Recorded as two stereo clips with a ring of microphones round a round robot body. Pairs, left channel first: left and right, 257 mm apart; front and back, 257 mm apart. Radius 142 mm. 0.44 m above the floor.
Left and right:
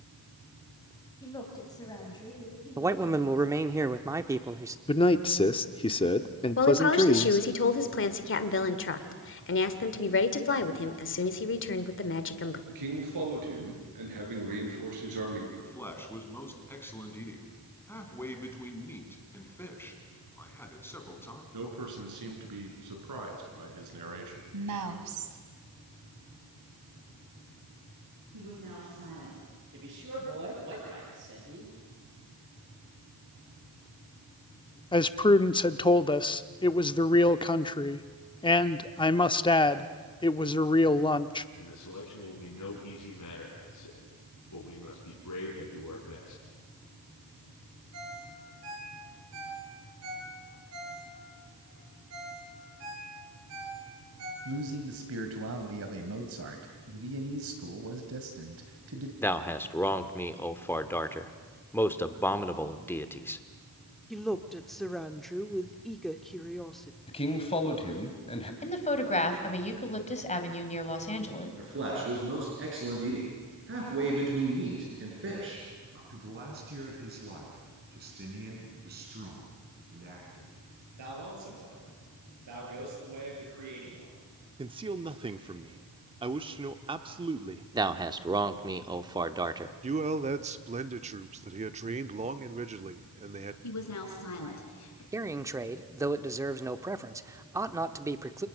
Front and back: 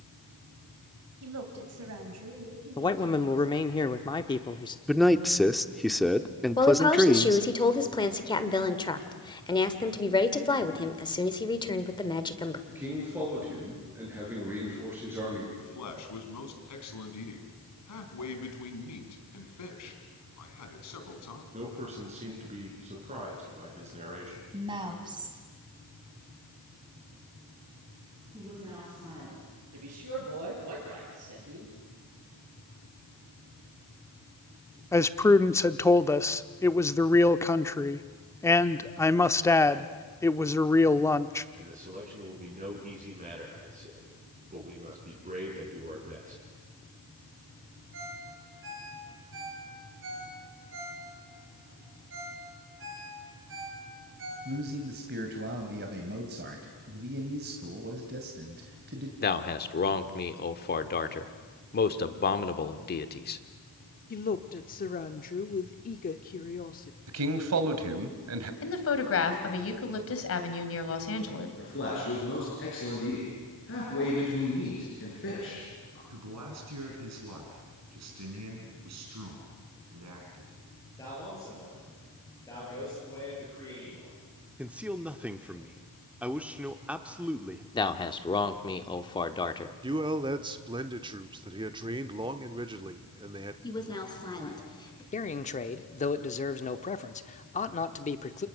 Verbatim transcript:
The white woman will remain here with my people, he said. "Good night, Sis," he said, "and While he pleasant polished the shoes, dreams." he told his plans to Captain Bill and Trot, and asked them to be ready to fly with him as soon as he returned with the magic umbrella. The king followed him, and having reinforced his army, The flesh was most excellent eating, halfway between meat and fish. I had it several times. No person seemed to be surprised by his narration. Mouse. He looked now smiled. "To be sure, boy, quite right," said he. As Prudence had told us, it was the real country, and, I must add, it was a real lunch. "And the selection will be no easy matter," I said, "but we must be brave and do our best." Losing the spirituality of a Mozart, the Viennese school was destined to de- Thou hast wronged me, O far darter, most abominable of deities. He looked at Sir Andrew with eager curiosity. The king followed him, and In the photograph of a eucalyptus avenue near Los Angeles, The flesh was most excellent eating, halfway between meat and fish. Up to the last year of his life, Justinian was strong and active. Thou also, Father. Thou goest the way of the Creating One. Conceal nothing from me. I wish to know absolutely. Thou hast wronged me, O far darter. Duel led splendid troops that he had trained long and rigidly, and they had... He was now silent. The carrying trade, though it deserves no preference, ought not to be precluded.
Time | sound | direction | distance
1.2 | a woman speaking | 165° left | 3 m
2.8 | a man speaking | 35° right | 0.7 m
4.9 | a man speaking | 90° left | 1.0 m
6.6 | a woman speaking | 70° left | 1.6 m
12.7 | a man speaking | 100° right | 8 m
15.6 | a man speaking | 10° left | 4 m
21.5 | a man speaking | 110° right | 5.5 m
24.5 | a woman speaking | 105° right | 2.5 m
28.3 | a woman speaking | 105° right | 7.5 m
29.7 | a man speaking | 140° right | 9.5 m
34.9 | a man speaking | 60° left | 0.7 m
41.5 | a man speaking | 120° left | 4 m
47.9 | a ringtone | 130° right | 7 m
54.5 | a man speaking | 125° right | 2 m
59.2 | a man speaking | 15° left | 1.3 m
64.1 | a woman speaking | straight ahead | 0.9 m
67.1 | a man speaking | 160° left | 2.5 m
68.6 | a woman speaking | 30° left | 3 m
71.6 | a man speaking | 50° right | 6 m
76.1 | a man speaking | 150° right | 4 m
81.0 | a man speaking | 80° right | 9 m
84.6 | a man speaking | 105° right | 0.8 m
87.7 | a man speaking | 45° right | 1.0 m
89.8 | a man speaking | 125° right | 0.9 m
93.6 | a woman speaking | 75° left | 5 m
95.1 | a man speaking | 25° right | 0.9 m